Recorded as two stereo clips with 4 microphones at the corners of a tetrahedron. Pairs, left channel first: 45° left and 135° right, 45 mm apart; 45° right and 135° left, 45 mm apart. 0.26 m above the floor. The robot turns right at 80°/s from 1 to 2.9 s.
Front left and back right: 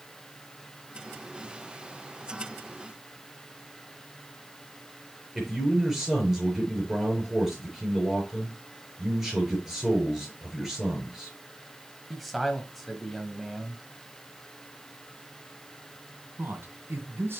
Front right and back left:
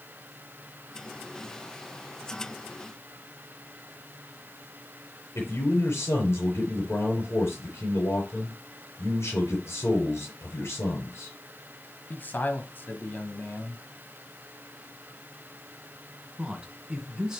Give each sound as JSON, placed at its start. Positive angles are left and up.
{"t": 5.3, "sound": "a man speaking", "azimuth_deg": -50, "distance_m": 4.0}
{"t": 12.1, "sound": "a man speaking", "azimuth_deg": -45, "distance_m": 1.3}
{"t": 16.4, "sound": "a man speaking", "azimuth_deg": -155, "distance_m": 2.0}